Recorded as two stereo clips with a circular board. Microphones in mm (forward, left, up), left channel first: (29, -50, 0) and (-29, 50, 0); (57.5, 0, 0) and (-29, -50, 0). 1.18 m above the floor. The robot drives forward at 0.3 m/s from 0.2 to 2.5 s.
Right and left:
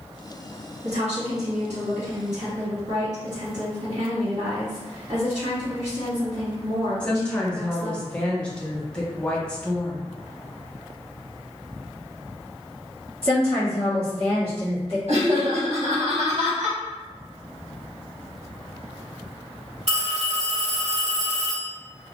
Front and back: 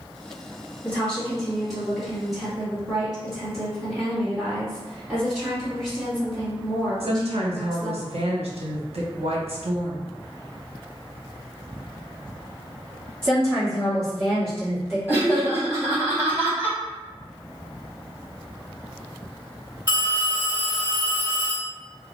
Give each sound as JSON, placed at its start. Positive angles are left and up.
{"t": 0.8, "sound": "a woman speaking", "azimuth_deg": 115, "distance_m": 1.3}
{"t": 7.0, "sound": "a woman speaking", "azimuth_deg": -140, "distance_m": 0.7}
{"t": 13.2, "sound": "a woman speaking", "azimuth_deg": 145, "distance_m": 1.3}
{"t": 15.1, "sound": "laughter", "azimuth_deg": 140, "distance_m": 1.2}
{"t": 19.9, "sound": "a phone ringing", "azimuth_deg": 145, "distance_m": 1.9}